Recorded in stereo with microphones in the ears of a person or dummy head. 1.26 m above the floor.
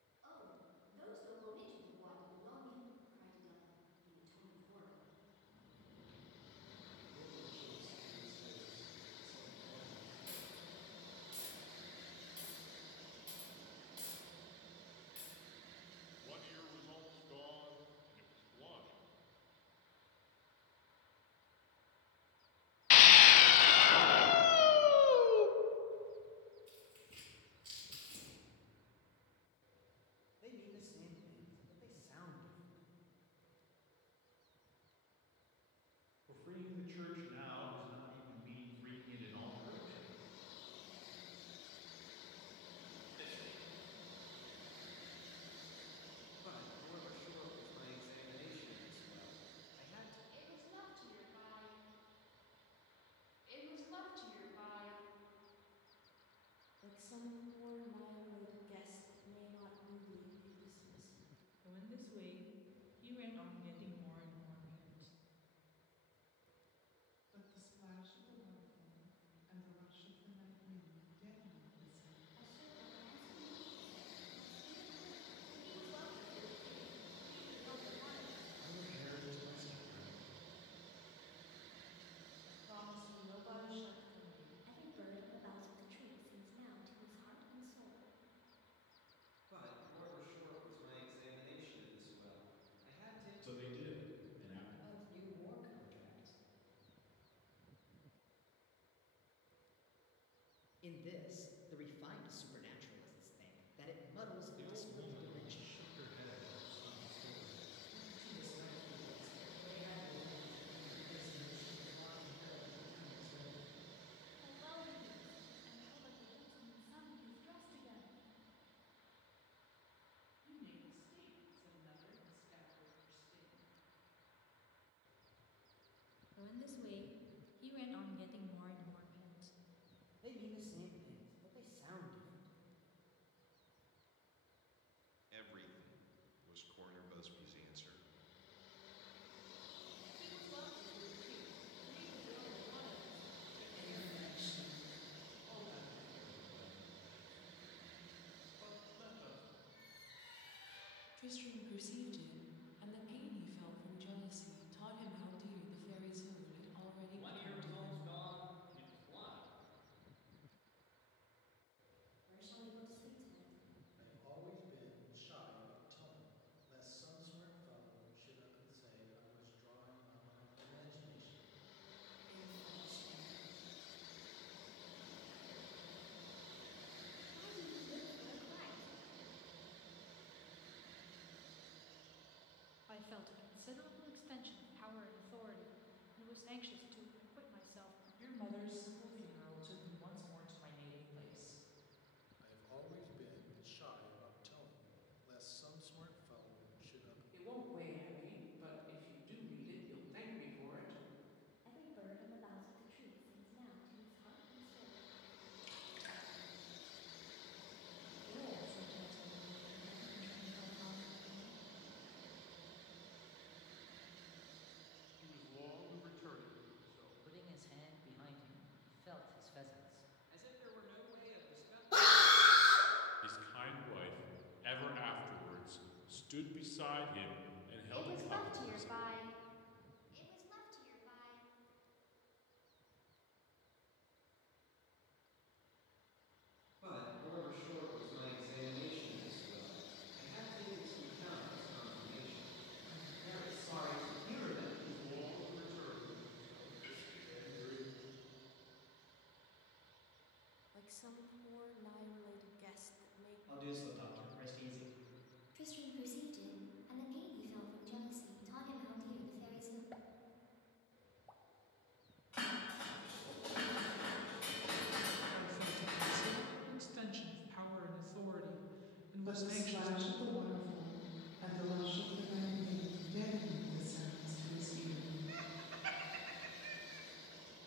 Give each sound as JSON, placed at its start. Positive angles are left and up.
{"t": 0.2, "sound": "a woman speaking", "side_deg": -60, "distance_m": 1.4}
{"t": 5.4, "sound": "snoring", "side_deg": 25, "distance_m": 1.9}
{"t": 7.1, "sound": "a man speaking", "side_deg": -65, "distance_m": 1.2}
{"t": 10.3, "sound": "a dropped coin", "side_deg": -20, "distance_m": 2.5}
{"t": 16.2, "sound": "a man speaking", "side_deg": 0, "distance_m": 0.8}
{"t": 22.9, "sound": "a scream", "side_deg": 45, "distance_m": 0.5}
{"t": 26.7, "sound": "tearing paper", "side_deg": -30, "distance_m": 1.9}
{"t": 30.4, "sound": "a man speaking", "side_deg": 10, "distance_m": 0.8}
{"t": 36.3, "sound": "a man speaking", "side_deg": -50, "distance_m": 1.1}
{"t": 43.2, "sound": "a man speaking", "side_deg": 15, "distance_m": 0.6}
{"t": 46.4, "sound": "a man speaking", "side_deg": 45, "distance_m": 0.7}
{"t": 50.3, "sound": "a woman speaking", "side_deg": -25, "distance_m": 1.3}
{"t": 53.5, "sound": "a woman speaking", "side_deg": 25, "distance_m": 1.7}
{"t": 56.8, "sound": "a woman speaking", "side_deg": 35, "distance_m": 0.8}
{"t": 61.6, "sound": "a woman speaking", "side_deg": -10, "distance_m": 1.0}
{"t": 67.3, "sound": "a woman speaking", "side_deg": 0, "distance_m": 2.5}
{"t": 72.4, "sound": "a woman speaking", "side_deg": 25, "distance_m": 2.0}
{"t": 75.6, "sound": "a woman speaking", "side_deg": 10, "distance_m": 1.6}
{"t": 78.6, "sound": "a man speaking", "side_deg": -45, "distance_m": 0.8}
{"t": 82.5, "sound": "a woman speaking", "side_deg": -30, "distance_m": 0.9}
{"t": 84.7, "sound": "a woman speaking", "side_deg": -65, "distance_m": 1.1}
{"t": 89.5, "sound": "a man speaking", "side_deg": -45, "distance_m": 1.0}
{"t": 93.4, "sound": "a man speaking", "side_deg": 10, "distance_m": 2.5}
{"t": 94.7, "sound": "a man speaking", "side_deg": 35, "distance_m": 2.5}
{"t": 100.8, "sound": "a man speaking", "side_deg": 35, "distance_m": 0.8}
{"t": 104.6, "sound": "a man speaking", "side_deg": -40, "distance_m": 0.6}
{"t": 108.2, "sound": "a man speaking", "side_deg": -55, "distance_m": 2.0}
{"t": 114.4, "sound": "a woman speaking", "side_deg": -10, "distance_m": 1.0}
{"t": 120.4, "sound": "a woman speaking", "side_deg": -10, "distance_m": 2.5}
{"t": 126.4, "sound": "a woman speaking", "side_deg": 80, "distance_m": 0.8}
{"t": 130.2, "sound": "a man speaking", "side_deg": -25, "distance_m": 0.6}
{"t": 135.3, "sound": "a man speaking", "side_deg": -70, "distance_m": 0.6}
{"t": 140.2, "sound": "a woman speaking", "side_deg": 30, "distance_m": 1.3}
{"t": 143.8, "sound": "a woman speaking", "side_deg": 10, "distance_m": 2.5}
{"t": 145.5, "sound": "a man speaking", "side_deg": -15, "distance_m": 1.3}
{"t": 149.7, "sound": "a squeak", "side_deg": 20, "distance_m": 0.8}
{"t": 151.2, "sound": "a woman speaking", "side_deg": 75, "distance_m": 1.0}
{"t": 157.1, "sound": "a man speaking", "side_deg": 10, "distance_m": 2.0}
{"t": 162.3, "sound": "a woman speaking", "side_deg": -65, "distance_m": 1.5}
{"t": 164.0, "sound": "a man speaking", "side_deg": -20, "distance_m": 1.4}
{"t": 170.6, "sound": "a microwave", "side_deg": 50, "distance_m": 1.8}
{"t": 172.3, "sound": "a woman speaking", "side_deg": -75, "distance_m": 1.5}
{"t": 177.3, "sound": "a woman speaking", "side_deg": 15, "distance_m": 1.1}
{"t": 182.9, "sound": "a woman speaking", "side_deg": -10, "distance_m": 0.6}
{"t": 188.2, "sound": "a woman speaking", "side_deg": 5, "distance_m": 1.3}
{"t": 192.4, "sound": "a man speaking", "side_deg": 80, "distance_m": 0.8}
{"t": 197.3, "sound": "a woman speaking", "side_deg": -20, "distance_m": 2.5}
{"t": 201.7, "sound": "a woman speaking", "side_deg": 10, "distance_m": 0.9}
{"t": 205.6, "sound": "dripping", "side_deg": 65, "distance_m": 1.0}
{"t": 208.2, "sound": "a woman speaking", "side_deg": 0, "distance_m": 2.0}
{"t": 215.2, "sound": "a man speaking", "side_deg": 10, "distance_m": 0.8}
{"t": 217.2, "sound": "a man speaking", "side_deg": 0, "distance_m": 0.7}
{"t": 220.3, "sound": "a man speaking", "side_deg": -70, "distance_m": 0.8}
{"t": 221.9, "sound": "a scream", "side_deg": 25, "distance_m": 1.2}
{"t": 223.2, "sound": "a man speaking", "side_deg": 45, "distance_m": 0.8}
{"t": 227.9, "sound": "a woman speaking", "side_deg": -15, "distance_m": 0.6}
{"t": 230.1, "sound": "a woman speaking", "side_deg": 80, "distance_m": 1.1}
{"t": 236.8, "sound": "a man speaking", "side_deg": -45, "distance_m": 1.9}
{"t": 242.9, "sound": "a woman speaking", "side_deg": 10, "distance_m": 1.8}
{"t": 244.7, "sound": "a man speaking", "side_deg": -40, "distance_m": 2.5}
{"t": 246.8, "sound": "a man speaking", "side_deg": 15, "distance_m": 2.5}
{"t": 250.7, "sound": "a woman speaking", "side_deg": 60, "distance_m": 0.6}
{"t": 253.5, "sound": "a man speaking", "side_deg": -50, "distance_m": 1.9}
{"t": 255.6, "sound": "a woman speaking", "side_deg": 65, "distance_m": 1.2}
{"t": 259.9, "sound": "a pop", "side_deg": 0, "distance_m": 0.5}
{"t": 262.3, "sound": "dishes clattering", "side_deg": 10, "distance_m": 1.5}
{"t": 265.3, "sound": "a woman speaking", "side_deg": -75, "distance_m": 0.8}
{"t": 269.2, "sound": "a woman speaking", "side_deg": -30, "distance_m": 1.6}
{"t": 275.3, "sound": "laughter", "side_deg": -70, "distance_m": 0.7}